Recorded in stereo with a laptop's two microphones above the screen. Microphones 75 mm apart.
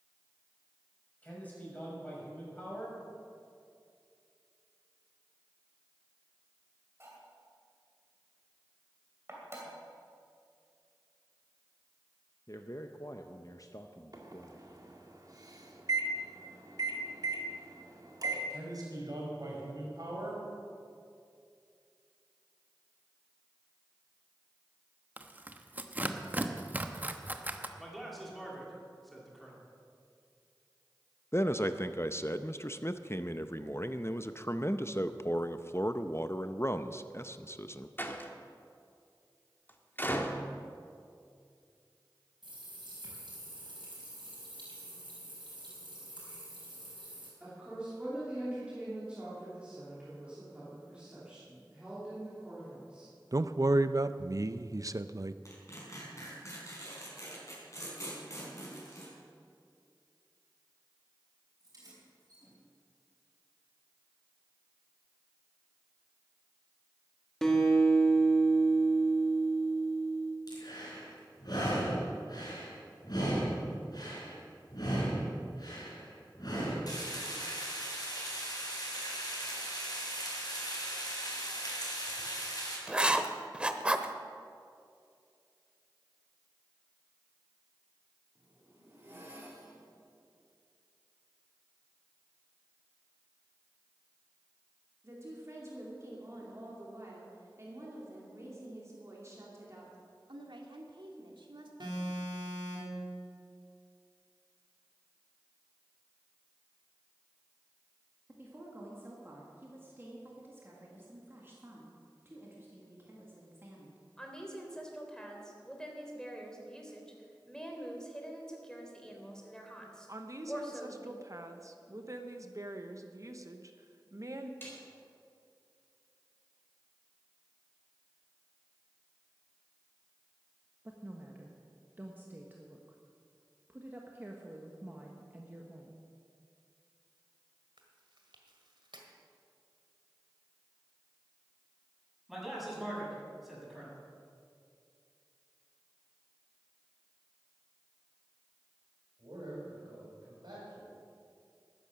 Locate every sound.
1.2 s a man speaking: 20° left (ahead or behind), 6.5 m
7.0 s cutlery clinking: 30° right (ahead or behind), 2.5 m
12.5 s a man speaking: 45° left (ahead or behind), 0.7 m
14.1 s a microwave: 50° right (ahead or behind), 1.9 m
18.5 s a man speaking: 50° right (ahead or behind), 5 m
25.2 s tearing paper: 20° right (ahead or behind), 1.0 m
27.8 s a man speaking: centre (ahead or behind), 2.5 m
31.3 s a man speaking: 35° left (ahead or behind), 0.6 m
38.0 s a door slam: 25° left (ahead or behind), 1.3 m
42.4 s a running tap: 80° right, 4.5 m
47.4 s a woman speaking: 15° right (ahead or behind), 3 m
53.3 s a man speaking: 45° right (ahead or behind), 0.5 m
55.5 s tearing paper: 40° left (ahead or behind), 5 m
61.6 s keys jangling: 50° right (ahead or behind), 6.5 m
67.4 s a guitar: 5° left (ahead or behind), 1.4 m
70.5 s breathing: 55° left (ahead or behind), 3.5 m
76.9 s frying: 55° left (ahead or behind), 4 m
82.9 s writing: 15° right (ahead or behind), 0.8 m
88.3 s a zipper: 30° right (ahead or behind), 3 m
95.0 s a woman speaking: 35° right (ahead or behind), 2.5 m
100.3 s a woman speaking: 85° right, 1.8 m
101.8 s an alarm: 70° right (ahead or behind), 3 m
108.3 s a woman speaking: 30° right (ahead or behind), 1.9 m
114.2 s a woman speaking: 10° left (ahead or behind), 3 m
120.1 s a woman speaking: 40° right (ahead or behind), 1.1 m
124.6 s a snare drum: 25° left (ahead or behind), 4 m
130.8 s a woman speaking: 25° right (ahead or behind), 1.4 m
137.8 s chewing: 75° right (ahead or behind), 1.8 m
142.3 s a man speaking: 5° right (ahead or behind), 6.5 m
149.2 s a man speaking: 65° right (ahead or behind), 6 m